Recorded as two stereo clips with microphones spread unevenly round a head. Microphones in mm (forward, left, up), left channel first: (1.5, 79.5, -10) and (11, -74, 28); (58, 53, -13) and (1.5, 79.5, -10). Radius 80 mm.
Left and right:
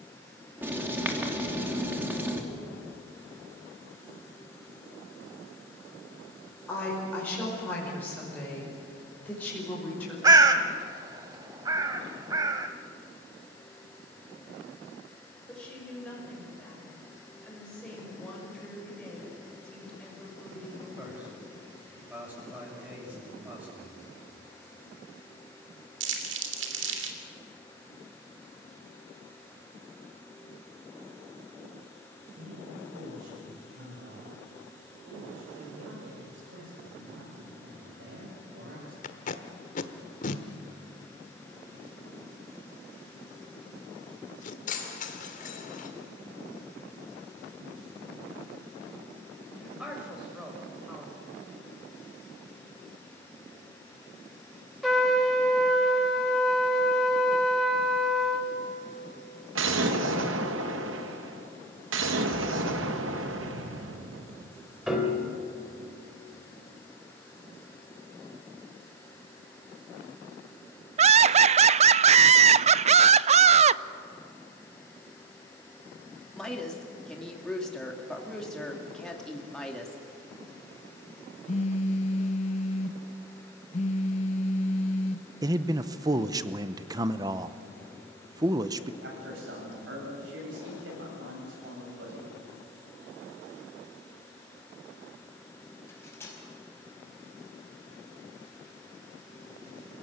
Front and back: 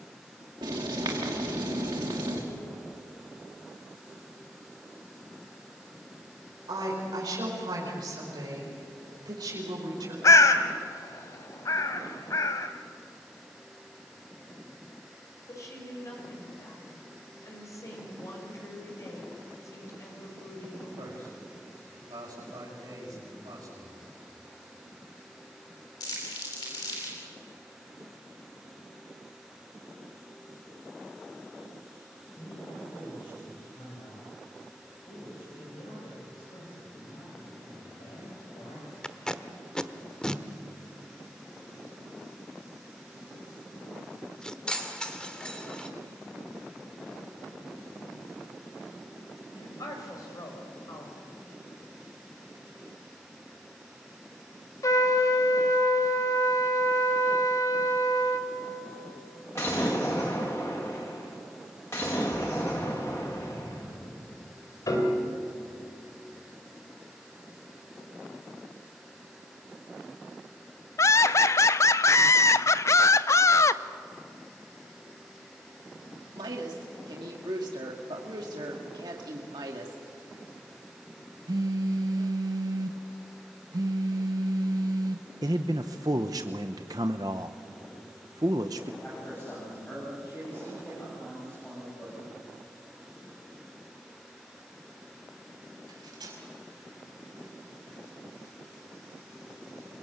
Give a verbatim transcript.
I, I shall find her someday. Then she will return. But she knew nothing of that, and the same one dreary day seemed ever brooding over her. Past five days and past. Midas can eat Rooster, but Rooster can't eat Midas. It had been a foolish whim to come at all. Foolish because after a sudden urge, she received him upon his former footing.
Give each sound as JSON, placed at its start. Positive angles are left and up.
{"t": 0.6, "sound": "writing", "azimuth_deg": -165, "distance_m": 2.5}
{"t": 6.7, "sound": "a woman speaking", "azimuth_deg": 175, "distance_m": 5.0}
{"t": 10.2, "sound": "a bird", "azimuth_deg": -40, "distance_m": 1.4}
{"t": 15.5, "sound": "a woman speaking", "azimuth_deg": 10, "distance_m": 6.5}
{"t": 21.0, "sound": "a man speaking", "azimuth_deg": -165, "distance_m": 6.5}
{"t": 26.0, "sound": "crumpling", "azimuth_deg": -85, "distance_m": 3.0}
{"t": 32.4, "sound": "a man speaking", "azimuth_deg": -70, "distance_m": 6.0}
{"t": 39.0, "sound": "tape being pulled", "azimuth_deg": 50, "distance_m": 1.1}
{"t": 44.7, "sound": "keys jangling", "azimuth_deg": 50, "distance_m": 2.5}
{"t": 49.5, "sound": "a man speaking", "azimuth_deg": -5, "distance_m": 6.0}
{"t": 54.8, "sound": "a trumpet", "azimuth_deg": 5, "distance_m": 2.5}
{"t": 59.5, "sound": "an explosion", "azimuth_deg": -100, "distance_m": 1.8}
{"t": 64.9, "sound": "a piano", "azimuth_deg": 0, "distance_m": 3.5}
{"t": 71.0, "sound": "laughter", "azimuth_deg": -40, "distance_m": 0.5}
{"t": 76.3, "sound": "a woman speaking", "azimuth_deg": 180, "distance_m": 2.0}
{"t": 81.5, "sound": "a phone buzzing", "azimuth_deg": 145, "distance_m": 0.9}
{"t": 85.4, "sound": "a man speaking", "azimuth_deg": -160, "distance_m": 0.8}
{"t": 89.0, "sound": "a man speaking", "azimuth_deg": -100, "distance_m": 8.5}
{"t": 95.9, "sound": "cutlery clinking", "azimuth_deg": 170, "distance_m": 4.5}